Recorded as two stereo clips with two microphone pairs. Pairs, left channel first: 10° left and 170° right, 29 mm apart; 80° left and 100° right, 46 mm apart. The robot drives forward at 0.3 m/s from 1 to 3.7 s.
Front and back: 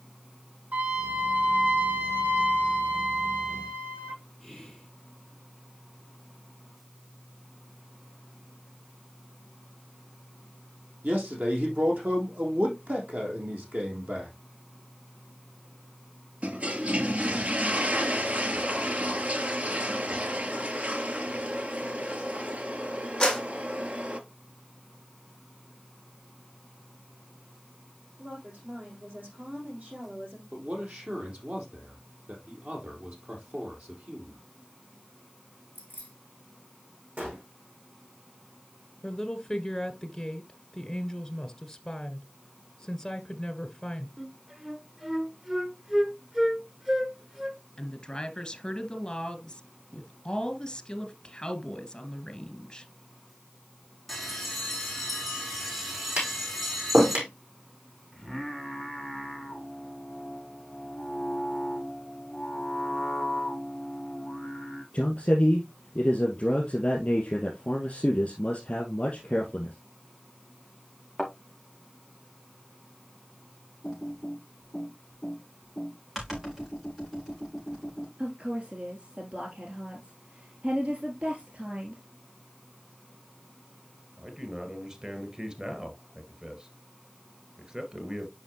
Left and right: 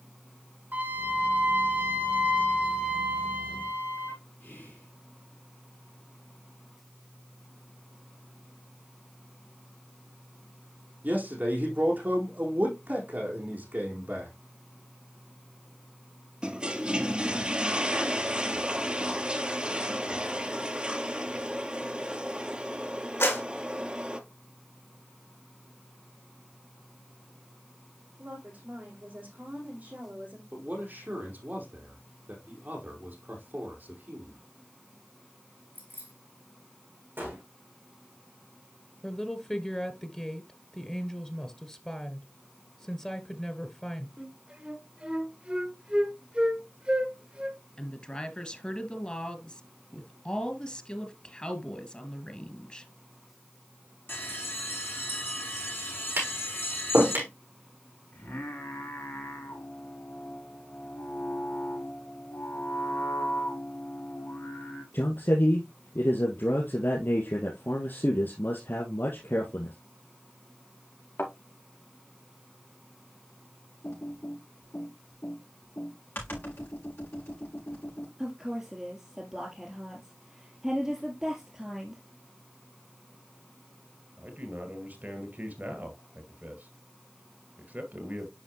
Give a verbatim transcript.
Yesterday he brought home a woodpecker in his game bag. Lawford's mind was as calm and shallow as a... But what assurance was there that the other was Carthoris of Hewley? Her little figure at the gate the angels must have spied, since I could never find. And the drivers herded the logs with all the skill of cowboys on the range. Junk, said he, it is of drugs of that nature that pharmaceutists must have much carefulness. Of course it is, said Blockhead Hans, and it is the best kind. I do not understand the case now, I confess, except that we have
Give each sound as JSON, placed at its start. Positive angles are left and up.
{"t": 0.7, "sound": "a trumpet", "azimuth_deg": -150, "distance_m": 2.0}
{"t": 4.4, "sound": "whispering", "azimuth_deg": 95, "distance_m": 4.0}
{"t": 11.0, "sound": "a man speaking", "azimuth_deg": -155, "distance_m": 3.5}
{"t": 16.4, "sound": "a toilet flushing", "azimuth_deg": -170, "distance_m": 1.0}
{"t": 23.2, "sound": "a clap", "azimuth_deg": 85, "distance_m": 4.5}
{"t": 28.2, "sound": "a woman speaking", "azimuth_deg": -160, "distance_m": 5.5}
{"t": 30.5, "sound": "a man speaking", "azimuth_deg": -150, "distance_m": 3.5}
{"t": 35.8, "sound": "keys jangling", "azimuth_deg": -155, "distance_m": 4.0}
{"t": 37.2, "sound": "a gunshot", "azimuth_deg": -145, "distance_m": 5.0}
{"t": 39.0, "sound": "a woman speaking", "azimuth_deg": 55, "distance_m": 1.2}
{"t": 44.2, "sound": "a flute", "azimuth_deg": -135, "distance_m": 1.4}
{"t": 47.8, "sound": "a woman speaking", "azimuth_deg": 45, "distance_m": 1.6}
{"t": 54.1, "sound": "a bell", "azimuth_deg": 100, "distance_m": 2.5}
{"t": 56.2, "sound": "tapping", "azimuth_deg": -145, "distance_m": 5.0}
{"t": 58.1, "sound": "singing", "azimuth_deg": 110, "distance_m": 6.5}
{"t": 64.9, "sound": "a man speaking", "azimuth_deg": 50, "distance_m": 2.5}
{"t": 71.2, "sound": "a thud", "azimuth_deg": 105, "distance_m": 4.0}
{"t": 73.8, "sound": "typing on a keyboard", "azimuth_deg": 115, "distance_m": 5.0}
{"t": 78.2, "sound": "a woman speaking", "azimuth_deg": 175, "distance_m": 1.7}
{"t": 84.2, "sound": "a man speaking", "azimuth_deg": -125, "distance_m": 1.8}